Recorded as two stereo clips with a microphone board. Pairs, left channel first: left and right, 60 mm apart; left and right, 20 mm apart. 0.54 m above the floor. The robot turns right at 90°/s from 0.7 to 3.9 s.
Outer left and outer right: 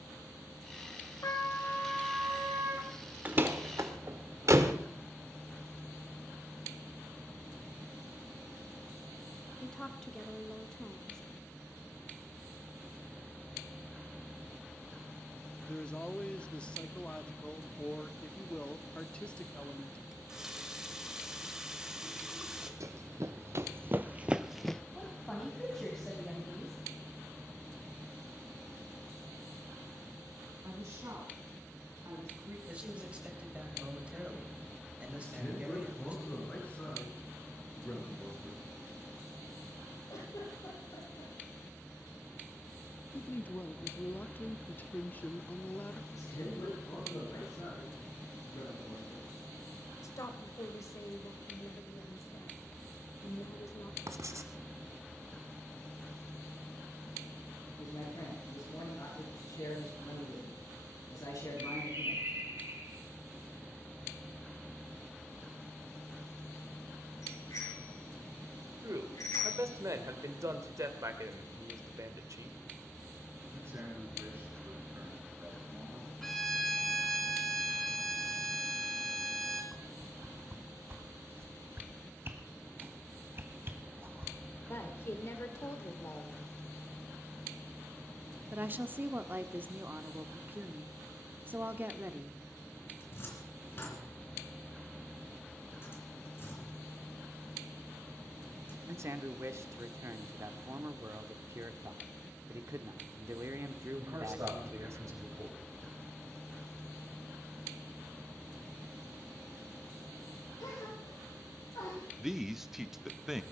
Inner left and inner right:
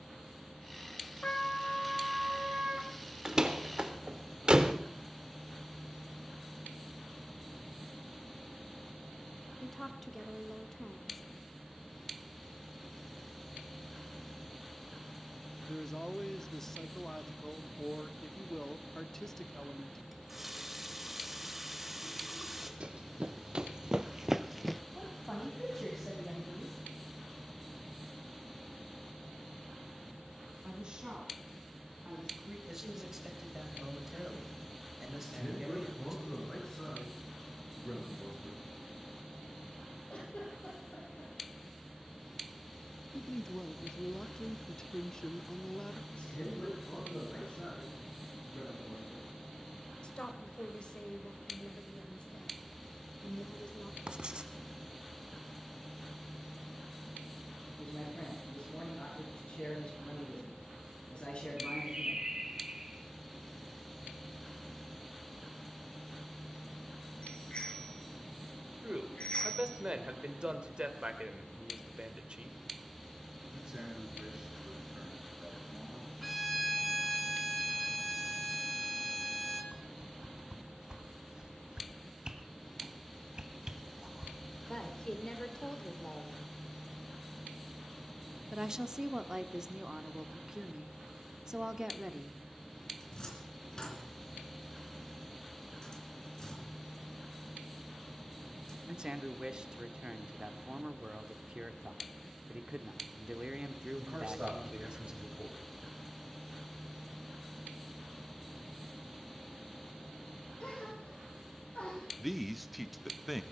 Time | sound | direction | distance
1.2 | a trumpet | 100° left | 3 m
3.2 | a door slam | 25° right (ahead or behind) | 1.3 m
9.6 | a woman speaking | 10° left (ahead or behind) | 1.0 m
15.7 | a man speaking | 20° left (ahead or behind) | 0.6 m
20.1 | a running tap | 10° right (ahead or behind) | 1.8 m
22.8 | running footsteps | 60° right (ahead or behind) | 1.0 m
24.9 | a woman speaking | 5° left (ahead or behind) | 3.5 m
30.6 | a woman speaking | 55° right (ahead or behind) | 4.5 m
32.7 | a man speaking | 20° right (ahead or behind) | 3 m
35.1 | a man speaking | 30° left (ahead or behind) | 6.5 m
40.1 | a giggle | 85° left | 8.5 m
43.1 | a woman speaking | 30° left (ahead or behind) | 0.7 m
46.1 | a man speaking | 80° left | 8 m
50.0 | a woman speaking | 60° left (ahead or behind) | 2.0 m
54.1 | writing | 60° right (ahead or behind) | 1.1 m
57.8 | a man speaking | 80° left | 7.5 m
61.6 | a bird | 75° right (ahead or behind) | 5.5 m
67.2 | a bicycle bell | 80° left | 6 m
68.8 | a man speaking | 65° right (ahead or behind) | 1.7 m
73.5 | a man speaking | 45° right (ahead or behind) | 7.5 m
76.2 | a violin | 5° left (ahead or behind) | 2.5 m
79.7 | a whoosh | 40° right (ahead or behind) | 1.6 m
84.7 | a woman speaking | 45° left (ahead or behind) | 1.9 m
88.5 | a woman speaking | 35° right (ahead or behind) | 0.8 m
93.0 | a cupboard door | 40° left (ahead or behind) | 3 m
98.9 | a man speaking | 50° right (ahead or behind) | 1.0 m
104.0 | a man speaking | 65° right (ahead or behind) | 4 m
110.6 | a gasp | 80° left | 6.5 m
112.2 | a man speaking | 5° right (ahead or behind) | 0.7 m